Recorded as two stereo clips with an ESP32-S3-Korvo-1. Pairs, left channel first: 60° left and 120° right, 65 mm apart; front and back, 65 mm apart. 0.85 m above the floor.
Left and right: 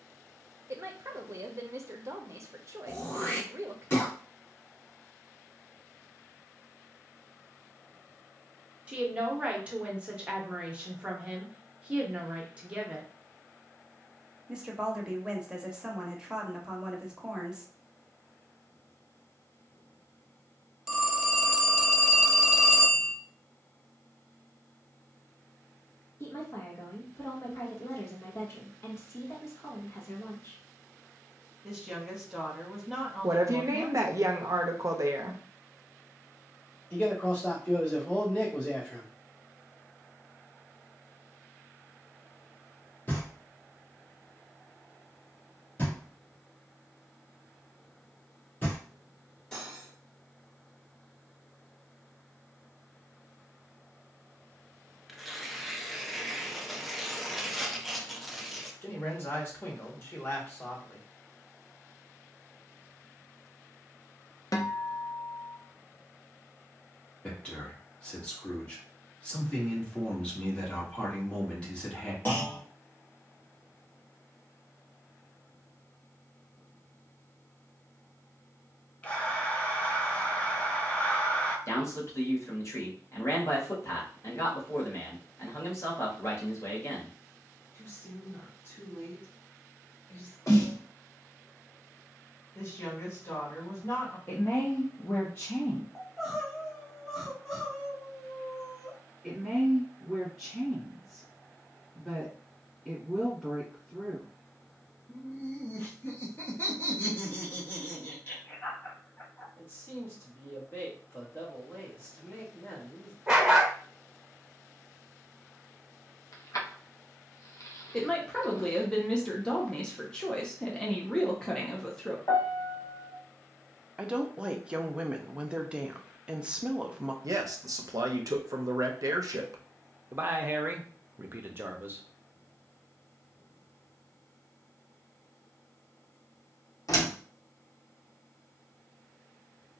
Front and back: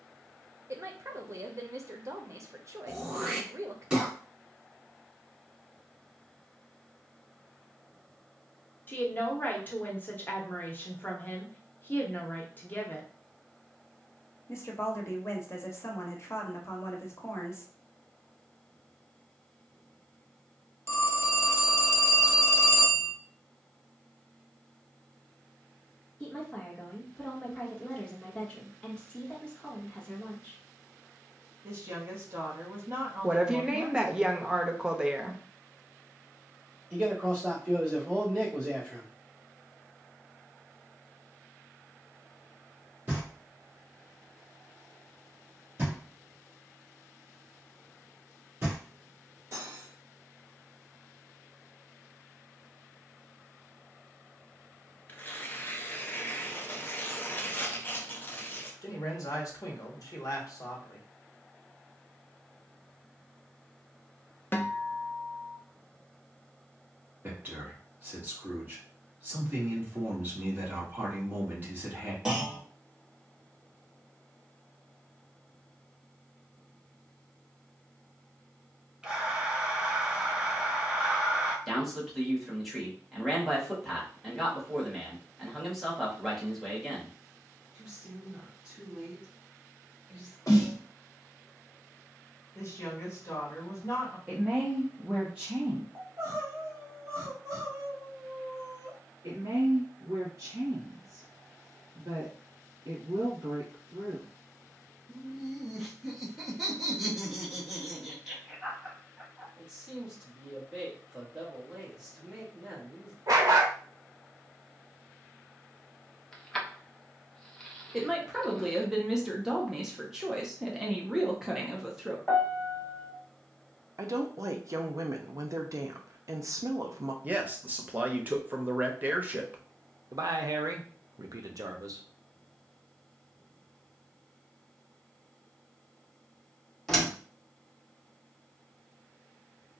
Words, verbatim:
It might probably have been Mister Dogmace for choice, but his real... She had no right to win such admiration from him. He had no right to give it. Mister Balderby winced as if someone had trodden upon one of his corns. Keep my fire going, put all my private letters in my bedroom, and see that Miss Holland has her lunch. His youngest daughter was not only What have you named that young article there? You gotta cross that field as if old Nick was after him. Jenny Wren's eyes twinkled, and she laughed softly. Victor, said Scrooge, something informs me that our parting moment is at hand. Down slipped the youth from the tree, and ran by a footpath, and got before the man, and hung himself up right in his way again. Too soon or too late? I just... His youngest daughter was not... It may wear chain. It may wear chains, but it will break through. It seems to be a bait the devil lays to make men lose. It might probably have been Mister Dogmace for choice, had any real cutting of the throat. I don't like young women when they're damp and smell of mu- Yes, the supply you took from the wrecked airship. Goodbye, Harry, repeated Jarvis.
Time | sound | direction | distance
0.7 | a woman speaking | 150° right | 0.7 m
2.9 | throat clearing | 110° left | 2.5 m
8.9 | a woman speaking | 55° right | 0.9 m
14.5 | a woman speaking | 45° right | 0.9 m
20.9 | a phone ringing | 40° right | 0.6 m
26.2 | a woman speaking | 65° left | 1.2 m
31.6 | a woman speaking | 155° left | 1.3 m
33.2 | a woman speaking | 105° right | 0.6 m
36.9 | a man speaking | 125° left | 1.9 m
43.1 | knocking | 120° left | 2.0 m
49.5 | cutlery clinking | 140° left | 1.4 m
55.1 | tearing paper | 30° right | 0.6 m
58.8 | a man speaking | 15° left | 1.2 m
64.5 | a guitar | 50° left | 0.5 m
67.2 | a man speaking | 130° left | 1.6 m
72.2 | a clunk | 105° left | 1.4 m
79.0 | breathing | 110° left | 0.7 m
81.7 | a man speaking | 90° left | 1.5 m
87.7 | a woman speaking | 105° left | 1.6 m
90.5 | a snare drum | 30° left | 1.1 m
92.5 | a woman speaking | 25° left | 1.3 m
94.3 | a woman speaking | 110° left | 0.7 m
96.0 | crying | 150° left | 1.2 m
99.2 | a woman speaking | 155° left | 2 m
105.1 | laughter | 100° left | 1.4 m
109.6 | a man speaking | 110° left | 1.8 m
113.3 | a dog barking | 160° left | 1.0 m
116.3 | keys jangling | 80° left | 0.7 m
117.9 | a woman speaking | 110° left | 0.7 m
122.3 | a piano | 70° left | 1.2 m
124.0 | a woman speaking | 170° left | 0.6 m
127.2 | a man speaking | 120° right | 0.6 m
130.1 | a man speaking | 170° right | 0.6 m
136.9 | a door slam | 85° left | 1.1 m